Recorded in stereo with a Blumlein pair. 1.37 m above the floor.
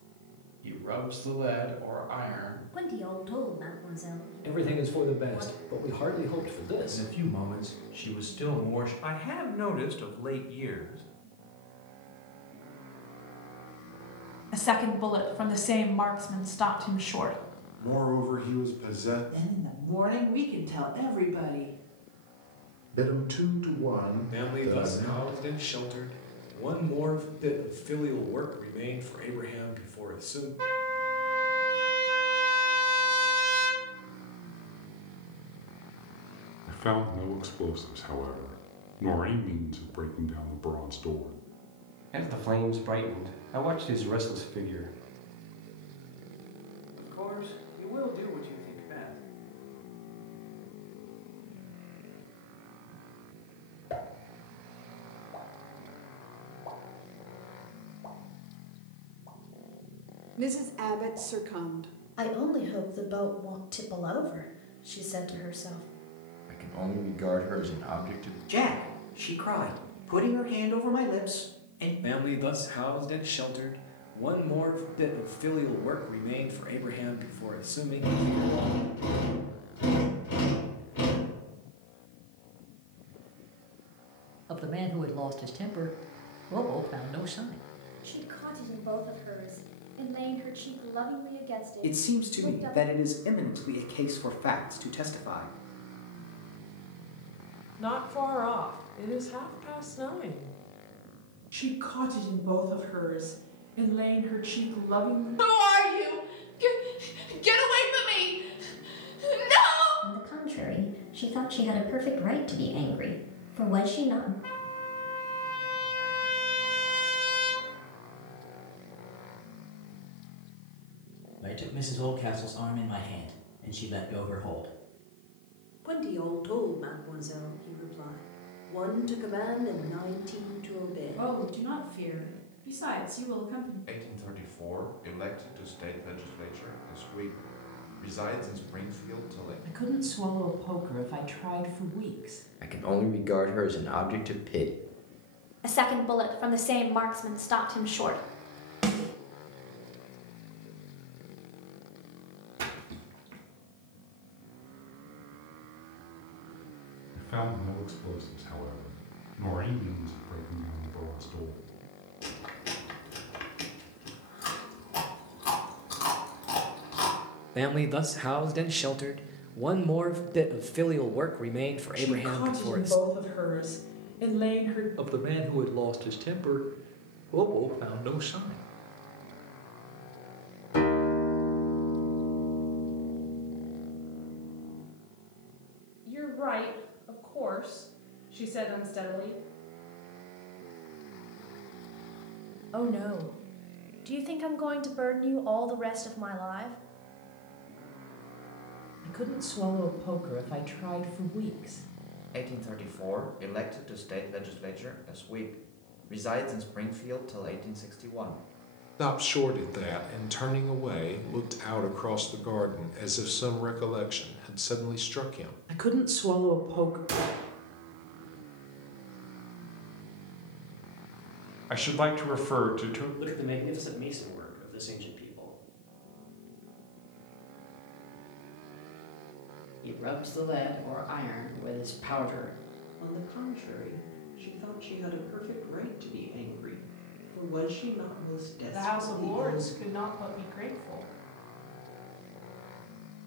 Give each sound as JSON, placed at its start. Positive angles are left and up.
{"t": 0.6, "sound": "a man speaking", "azimuth_deg": -65, "distance_m": 1.0}
{"t": 2.7, "sound": "a woman speaking", "azimuth_deg": 40, "distance_m": 1.0}
{"t": 4.4, "sound": "a man speaking", "azimuth_deg": 60, "distance_m": 1.1}
{"t": 6.9, "sound": "a man speaking", "azimuth_deg": 60, "distance_m": 1.2}
{"t": 9.0, "sound": "a man speaking", "azimuth_deg": 45, "distance_m": 0.9}
{"t": 14.5, "sound": "a woman speaking", "azimuth_deg": 25, "distance_m": 0.9}
{"t": 17.8, "sound": "a man speaking", "azimuth_deg": 65, "distance_m": 0.7}
{"t": 19.3, "sound": "a woman speaking", "azimuth_deg": -65, "distance_m": 1.3}
{"t": 22.9, "sound": "a man speaking", "azimuth_deg": -70, "distance_m": 0.8}
{"t": 24.3, "sound": "a man speaking", "azimuth_deg": 50, "distance_m": 0.9}
{"t": 30.6, "sound": "a trumpet", "azimuth_deg": -55, "distance_m": 0.8}
{"t": 36.7, "sound": "a man speaking", "azimuth_deg": 45, "distance_m": 0.7}
{"t": 42.1, "sound": "a man speaking", "azimuth_deg": -45, "distance_m": 0.8}
{"t": 47.0, "sound": "a man speaking", "azimuth_deg": 65, "distance_m": 0.8}
{"t": 53.9, "sound": "a pop", "azimuth_deg": 55, "distance_m": 1.1}
{"t": 60.4, "sound": "a woman speaking", "azimuth_deg": -40, "distance_m": 0.6}
{"t": 62.2, "sound": "a woman speaking", "azimuth_deg": 45, "distance_m": 1.0}
{"t": 66.5, "sound": "a man speaking", "azimuth_deg": -30, "distance_m": 0.7}
{"t": 68.5, "sound": "a man speaking", "azimuth_deg": 60, "distance_m": 0.8}
{"t": 72.0, "sound": "a man speaking", "azimuth_deg": 65, "distance_m": 0.6}
{"t": 78.0, "sound": "a drill", "azimuth_deg": 65, "distance_m": 1.2}
{"t": 84.5, "sound": "a man speaking", "azimuth_deg": -30, "distance_m": 0.8}
{"t": 88.0, "sound": "a woman speaking", "azimuth_deg": -65, "distance_m": 0.7}
{"t": 91.8, "sound": "a man speaking", "azimuth_deg": 65, "distance_m": 0.6}
{"t": 97.8, "sound": "a woman speaking", "azimuth_deg": 20, "distance_m": 0.8}
{"t": 101.5, "sound": "a woman speaking", "azimuth_deg": -65, "distance_m": 1.2}
{"t": 105.4, "sound": "a shout", "azimuth_deg": 60, "distance_m": 1.1}
{"t": 110.0, "sound": "a woman speaking", "azimuth_deg": 50, "distance_m": 1.4}
{"t": 114.4, "sound": "a trumpet", "azimuth_deg": 50, "distance_m": 1.2}
{"t": 121.4, "sound": "a man speaking", "azimuth_deg": 60, "distance_m": 1.3}
{"t": 125.8, "sound": "a woman speaking", "azimuth_deg": 50, "distance_m": 0.9}
{"t": 131.2, "sound": "a woman speaking", "azimuth_deg": -70, "distance_m": 1.4}
{"t": 133.9, "sound": "a man speaking", "azimuth_deg": 50, "distance_m": 1.0}
{"t": 139.7, "sound": "a woman speaking", "azimuth_deg": -35, "distance_m": 0.8}
{"t": 142.6, "sound": "a man speaking", "azimuth_deg": 35, "distance_m": 0.7}
{"t": 145.6, "sound": "a woman speaking", "azimuth_deg": 45, "distance_m": 0.7}
{"t": 148.8, "sound": "a snare drum", "azimuth_deg": -15, "distance_m": 0.7}
{"t": 152.6, "sound": "a splash", "azimuth_deg": -60, "distance_m": 0.6}
{"t": 157.2, "sound": "a man speaking", "azimuth_deg": 50, "distance_m": 1.2}
{"t": 162.2, "sound": "chewing", "azimuth_deg": 55, "distance_m": 0.8}
{"t": 167.6, "sound": "a man speaking", "azimuth_deg": -10, "distance_m": 0.5}
{"t": 172.0, "sound": "a woman speaking", "azimuth_deg": 45, "distance_m": 1.0}
{"t": 175.0, "sound": "a man speaking", "azimuth_deg": -50, "distance_m": 0.6}
{"t": 180.7, "sound": "a guitar", "azimuth_deg": 65, "distance_m": 1.1}
{"t": 186.1, "sound": "a woman speaking", "azimuth_deg": 30, "distance_m": 0.8}
{"t": 192.7, "sound": "a woman speaking", "azimuth_deg": -10, "distance_m": 0.7}
{"t": 199.0, "sound": "a woman speaking", "azimuth_deg": 10, "distance_m": 0.7}
{"t": 202.3, "sound": "a man speaking", "azimuth_deg": 25, "distance_m": 0.7}
{"t": 209.0, "sound": "a man speaking", "azimuth_deg": 30, "distance_m": 0.6}
{"t": 215.7, "sound": "a woman speaking", "azimuth_deg": -50, "distance_m": 0.6}
{"t": 217.1, "sound": "a gunshot", "azimuth_deg": -50, "distance_m": 0.6}
{"t": 221.7, "sound": "a man speaking", "azimuth_deg": 0, "distance_m": 0.7}
{"t": 223.2, "sound": "a man speaking", "azimuth_deg": 65, "distance_m": 0.9}
{"t": 229.8, "sound": "a man speaking", "azimuth_deg": 65, "distance_m": 1.0}
{"t": 233.0, "sound": "a woman speaking", "azimuth_deg": 60, "distance_m": 0.7}
{"t": 238.7, "sound": "a woman speaking", "azimuth_deg": 50, "distance_m": 1.3}